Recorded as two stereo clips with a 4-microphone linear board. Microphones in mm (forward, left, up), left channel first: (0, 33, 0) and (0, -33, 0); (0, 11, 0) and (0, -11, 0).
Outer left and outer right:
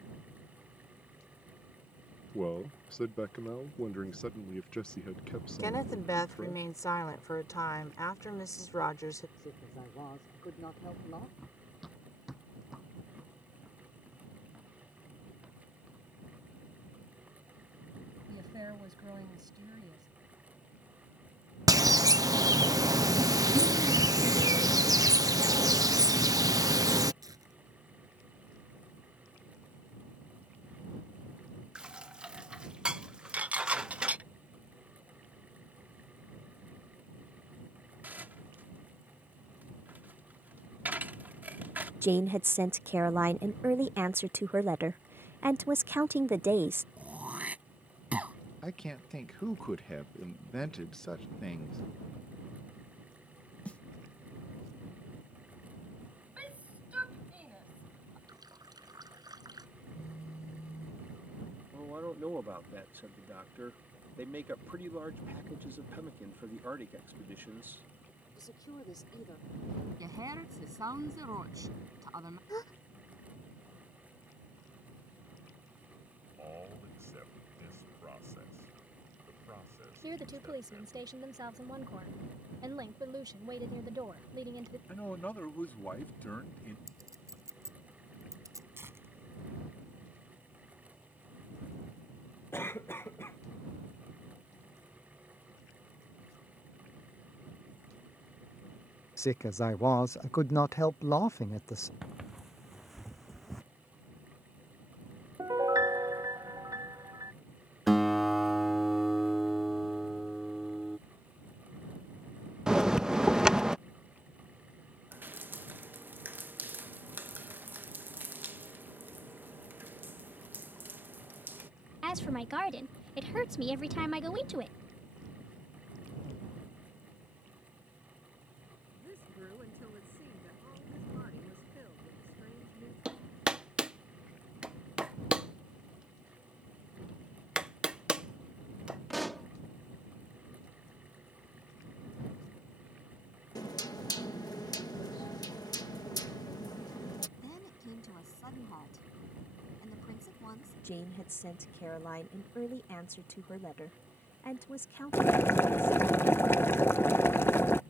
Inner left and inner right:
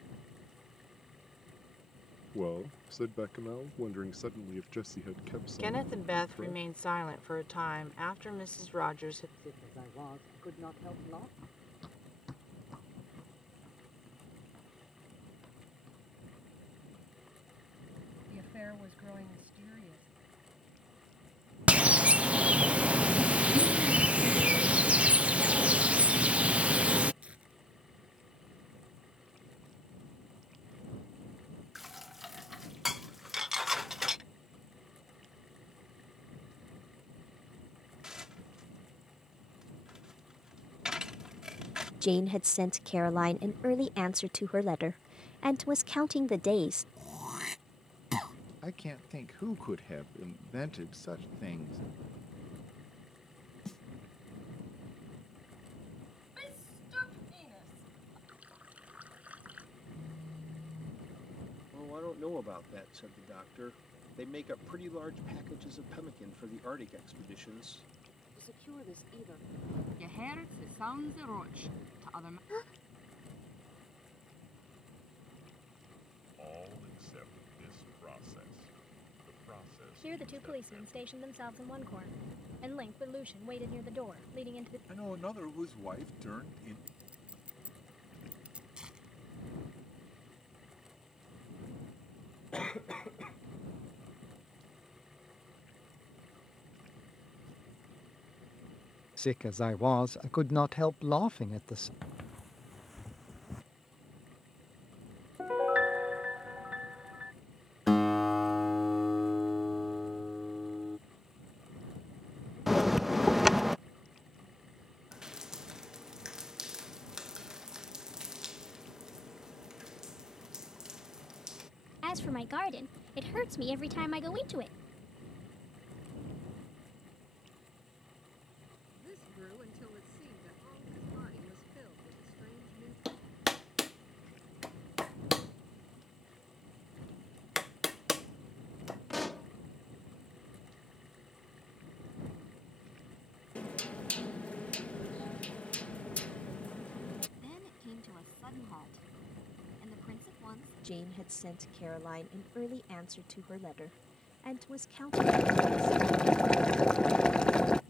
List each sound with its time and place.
2.3 s a man speaking: 15° left (ahead or behind)
5.6 s a woman speaking: 60° left (ahead or behind)
9.4 s a man speaking: 80° left
11.4 s running footsteps: 10° left (ahead or behind); by 19.3 s 20° right (ahead or behind)
18.3 s a woman speaking: 85° right
21.7 s a bird: 65° right (ahead or behind)
27.2 s tearing paper: 65° right (ahead or behind)
31.8 s dishes clattering: 15° right (ahead or behind)
33.3 s dishes clattering: 20° right (ahead or behind)
38.0 s dishes clattering: 25° right (ahead or behind)
42.0 s a woman speaking: 35° right (ahead or behind)
47.0 s throat clearing: 20° right (ahead or behind)
48.6 s a man speaking: 10° left (ahead or behind)
53.6 s a snare drum: 20° left (ahead or behind)
56.4 s a shout: 20° right (ahead or behind)
58.3 s a running tap: 85° right
59.8 s a phone buzzing: 60° left (ahead or behind)
61.7 s a man speaking: 30° right (ahead or behind)
68.4 s a woman speaking: 85° left
70.0 s a woman speaking: 60° right (ahead or behind)
72.5 s a gasp: 70° left (ahead or behind)
76.4 s a man speaking: 40° right (ahead or behind)
80.0 s a woman speaking: 75° right (ahead or behind)
84.9 s a man speaking: 25° left (ahead or behind)
86.9 s a clink: 60° right (ahead or behind)
88.8 s tearing paper: 40° right (ahead or behind)
92.5 s a cough: 40° left (ahead or behind)
99.2 s a man speaking: 45° left (ahead or behind)
102.0 s footsteps: 5° right (ahead or behind); by 103.6 s centre (ahead or behind)
105.4 s a piano: 75° right (ahead or behind)
107.9 s a guitar: centre (ahead or behind)
112.7 s a bell: 10° right (ahead or behind)
115.1 s dripping: 30° right (ahead or behind)
122.0 s a woman speaking: 5° right (ahead or behind)
129.0 s a woman speaking: 35° right (ahead or behind)
133.1 s hammering: 15° right (ahead or behind)
139.1 s a pop: centre (ahead or behind)
143.6 s knocking: 75° left (ahead or behind)
147.4 s a woman speaking: 60° left (ahead or behind)
150.8 s a woman speaking: 40° left (ahead or behind)
155.1 s boiling: 35° left (ahead or behind)